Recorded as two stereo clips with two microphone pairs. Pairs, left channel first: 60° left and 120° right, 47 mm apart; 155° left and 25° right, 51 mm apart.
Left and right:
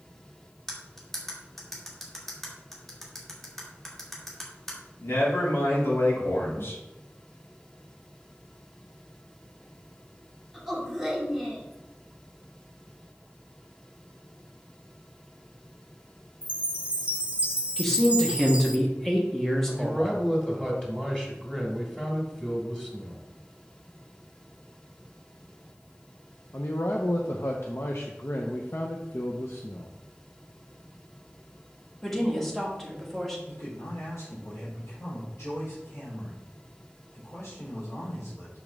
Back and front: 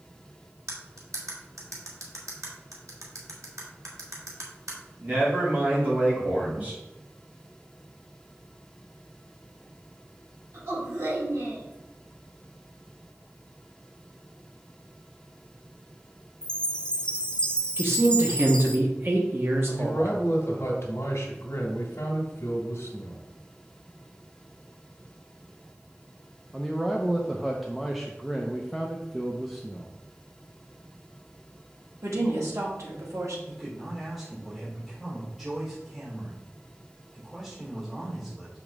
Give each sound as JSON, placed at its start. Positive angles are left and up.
{"t": 0.7, "sound": "cutlery clinking", "azimuth_deg": -25, "distance_m": 1.7}
{"t": 5.0, "sound": "a man speaking", "azimuth_deg": 35, "distance_m": 3.0}
{"t": 10.5, "sound": "a woman speaking", "azimuth_deg": -35, "distance_m": 2.0}
{"t": 16.4, "sound": "a chime", "azimuth_deg": -155, "distance_m": 0.7}
{"t": 17.8, "sound": "a man speaking", "azimuth_deg": -20, "distance_m": 1.0}
{"t": 19.7, "sound": "a man speaking", "azimuth_deg": 135, "distance_m": 1.8}
{"t": 26.5, "sound": "a man speaking", "azimuth_deg": 65, "distance_m": 0.6}
{"t": 32.0, "sound": "a woman speaking", "azimuth_deg": -25, "distance_m": 2.0}
{"t": 33.5, "sound": "a man speaking", "azimuth_deg": 60, "distance_m": 3.5}